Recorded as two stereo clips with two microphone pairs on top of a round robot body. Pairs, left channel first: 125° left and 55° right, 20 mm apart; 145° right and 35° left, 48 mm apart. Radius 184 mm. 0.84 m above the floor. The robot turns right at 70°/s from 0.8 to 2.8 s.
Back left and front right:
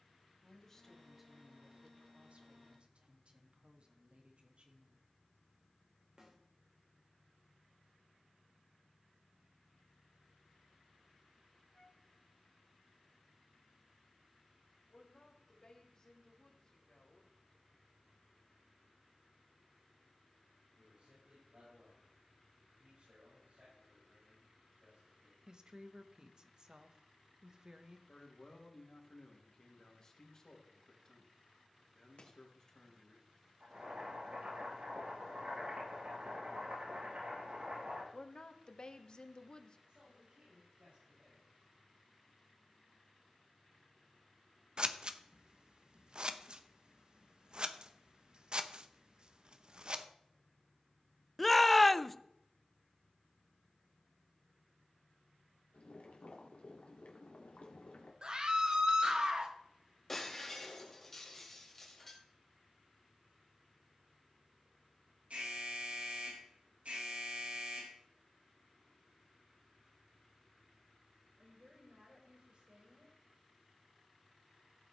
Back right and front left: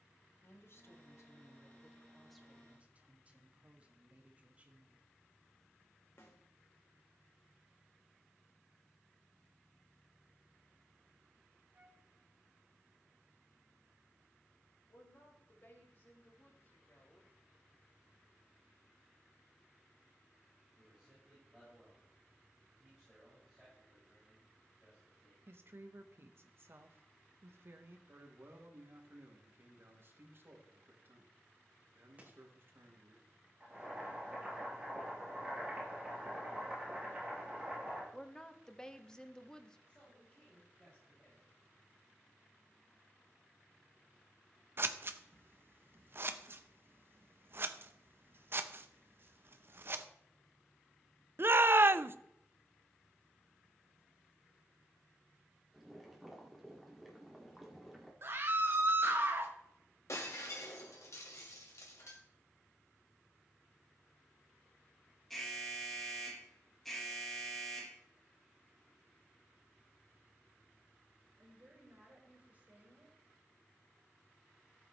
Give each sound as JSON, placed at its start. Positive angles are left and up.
{"t": 0.4, "sound": "a woman speaking", "azimuth_deg": -165, "distance_m": 2.0}
{"t": 6.2, "sound": "a snare drum", "azimuth_deg": -110, "distance_m": 2.5}
{"t": 11.7, "sound": "a flute", "azimuth_deg": 80, "distance_m": 1.4}
{"t": 14.9, "sound": "a woman speaking", "azimuth_deg": 180, "distance_m": 4.5}
{"t": 20.8, "sound": "a man speaking", "azimuth_deg": -50, "distance_m": 6.0}
{"t": 25.5, "sound": "a woman speaking", "azimuth_deg": 0, "distance_m": 1.2}
{"t": 28.1, "sound": "a man speaking", "azimuth_deg": 75, "distance_m": 2.5}
{"t": 32.2, "sound": "chopping", "azimuth_deg": 95, "distance_m": 3.5}
{"t": 33.6, "sound": "boiling", "azimuth_deg": -40, "distance_m": 7.5}
{"t": 38.1, "sound": "a woman speaking", "azimuth_deg": 150, "distance_m": 1.3}
{"t": 39.9, "sound": "a man speaking", "azimuth_deg": -65, "distance_m": 6.0}
{"t": 44.8, "sound": "scissors", "azimuth_deg": -5, "distance_m": 0.8}
{"t": 51.4, "sound": "a shout", "azimuth_deg": 55, "distance_m": 0.7}
{"t": 55.7, "sound": "boiling", "azimuth_deg": 125, "distance_m": 1.9}
{"t": 58.2, "sound": "a scream", "azimuth_deg": -5, "distance_m": 1.8}
{"t": 60.1, "sound": "breaking glass", "azimuth_deg": -160, "distance_m": 2.5}
{"t": 65.3, "sound": "an alarm", "azimuth_deg": -65, "distance_m": 3.5}
{"t": 71.4, "sound": "a woman speaking", "azimuth_deg": -25, "distance_m": 5.0}